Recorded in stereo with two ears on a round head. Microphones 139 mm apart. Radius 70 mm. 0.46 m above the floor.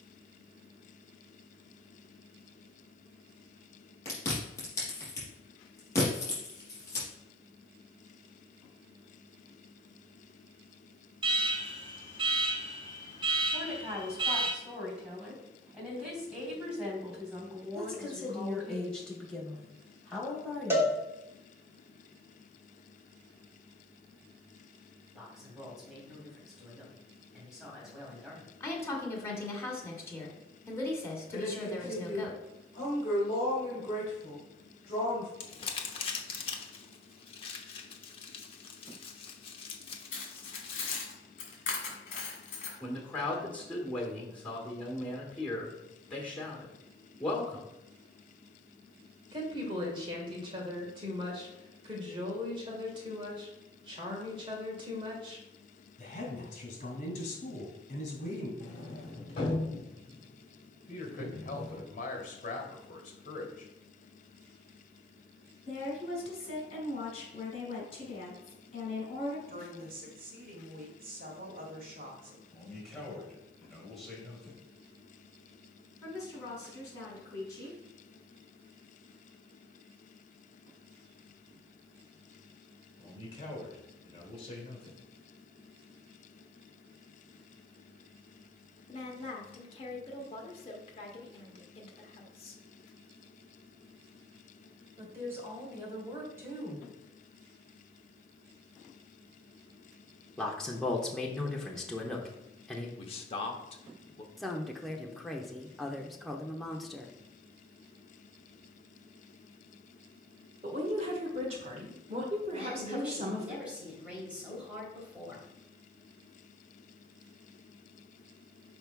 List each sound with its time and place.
4.0 s chewing: 20° left (ahead or behind), 3.5 m
11.2 s an alarm: 30° right (ahead or behind), 1.3 m
13.5 s a woman speaking: 5° right (ahead or behind), 3 m
17.7 s a woman speaking: 5° left (ahead or behind), 2.5 m
20.7 s a cowbell: 15° right (ahead or behind), 1.3 m
25.1 s a man speaking: 5° right (ahead or behind), 2.5 m
28.6 s a woman speaking: 15° left (ahead or behind), 1.7 m
31.3 s a woman speaking: 45° left (ahead or behind), 1.9 m
35.4 s crumpling: 35° left (ahead or behind), 0.9 m
40.1 s cutlery clinking: 45° left (ahead or behind), 2.5 m
42.8 s a man speaking: 10° left (ahead or behind), 1.5 m
49.3 s a woman speaking: 30° right (ahead or behind), 1.9 m
56.0 s a woman speaking: 50° left (ahead or behind), 2.5 m
58.6 s a sliding door: 35° left (ahead or behind), 2 m
60.9 s a man speaking: 50° left (ahead or behind), 2.0 m
65.7 s a woman speaking: 40° left (ahead or behind), 3.5 m
69.5 s a woman speaking: 60° right (ahead or behind), 1.8 m
72.5 s a man speaking: centre (ahead or behind), 2.5 m
76.0 s a woman speaking: 20° left (ahead or behind), 3.5 m
83.0 s a man speaking: 35° left (ahead or behind), 2.5 m
88.9 s a woman speaking: 35° left (ahead or behind), 1.4 m
95.0 s a woman speaking: 15° right (ahead or behind), 2.5 m
100.4 s a man speaking: 5° left (ahead or behind), 0.8 m
103.0 s a man speaking: 35° left (ahead or behind), 1.0 m
104.4 s a woman speaking: centre (ahead or behind), 0.7 m
110.6 s a woman speaking: 40° right (ahead or behind), 1.2 m
112.5 s a woman speaking: 5° right (ahead or behind), 2.5 m